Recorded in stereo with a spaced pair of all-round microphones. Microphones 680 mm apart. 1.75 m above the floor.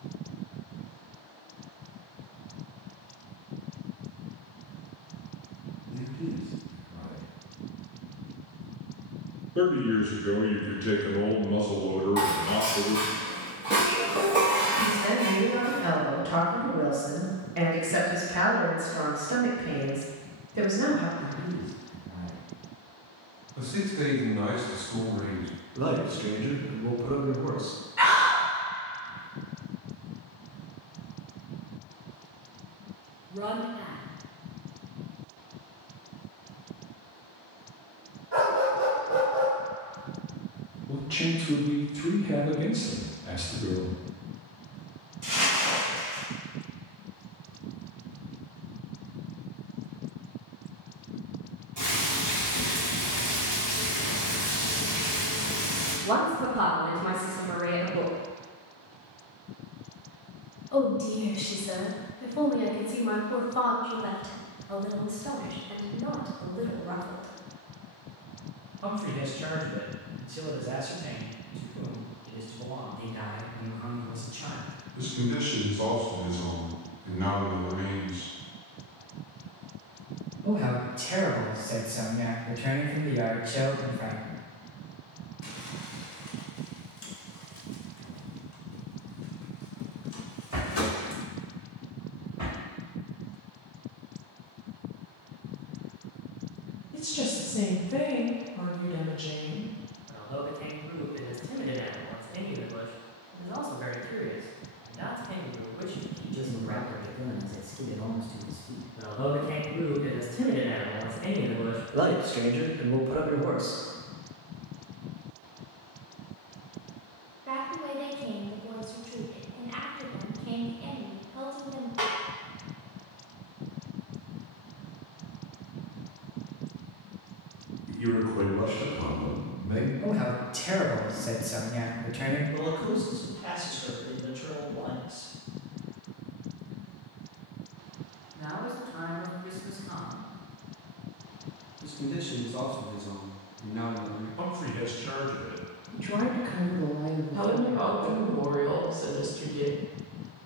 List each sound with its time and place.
5.9 s a man speaking: 10° right (ahead or behind), 1.0 m
9.6 s a man speaking: 20° left (ahead or behind), 1.0 m
12.2 s dishes clattering: 15° right (ahead or behind), 1.2 m
14.8 s a woman speaking: 25° right (ahead or behind), 1.0 m
21.2 s a man speaking: 40° right (ahead or behind), 1.0 m
23.6 s a man speaking: 55° right (ahead or behind), 1.4 m
25.8 s a man speaking: 25° right (ahead or behind), 0.5 m
28.0 s a scream: 5° right (ahead or behind), 0.5 m
33.3 s a woman speaking: 5° right (ahead or behind), 0.5 m
38.3 s a dog barking: 40° right (ahead or behind), 1.8 m
40.9 s a man speaking: 10° left (ahead or behind), 1.5 m
45.2 s crumpling: 50° right (ahead or behind), 1.3 m
51.8 s boiling: 60° right (ahead or behind), 1.8 m
56.0 s a woman speaking: 60° right (ahead or behind), 0.7 m
60.7 s a woman speaking: 35° left (ahead or behind), 0.7 m
63.8 s a woman speaking: 55° right (ahead or behind), 1.0 m
68.8 s a man speaking: 60° right (ahead or behind), 0.9 m
73.0 s a man speaking: 30° right (ahead or behind), 1.1 m
75.0 s a man speaking: 40° right (ahead or behind), 1.9 m
80.4 s a man speaking: 60° right (ahead or behind), 1.7 m
85.4 s crumpling: 45° left (ahead or behind), 1.0 m
90.5 s a drawer: 25° right (ahead or behind), 1.8 m
96.9 s a woman speaking: 30° left (ahead or behind), 1.0 m
100.1 s a man speaking: 45° right (ahead or behind), 0.8 m
106.3 s a man speaking: 25° right (ahead or behind), 1.2 m
109.0 s a man speaking: 15° left (ahead or behind), 1.5 m
111.9 s a man speaking: 70° right (ahead or behind), 0.8 m
117.5 s a woman speaking: 25° right (ahead or behind), 1.2 m
122.0 s a snare drum: 40° right (ahead or behind), 1.2 m
127.9 s a man speaking: 30° right (ahead or behind), 1.4 m
130.0 s a man speaking: centre (ahead or behind), 1.0 m
132.5 s a man speaking: 50° right (ahead or behind), 0.9 m
138.3 s a man speaking: 20° right (ahead or behind), 1.2 m
141.8 s a man speaking: 15° left (ahead or behind), 1.2 m
144.4 s a man speaking: 20° right (ahead or behind), 1.1 m
145.9 s a woman speaking: 15° left (ahead or behind), 1.0 m
147.3 s a woman speaking: 25° right (ahead or behind), 0.9 m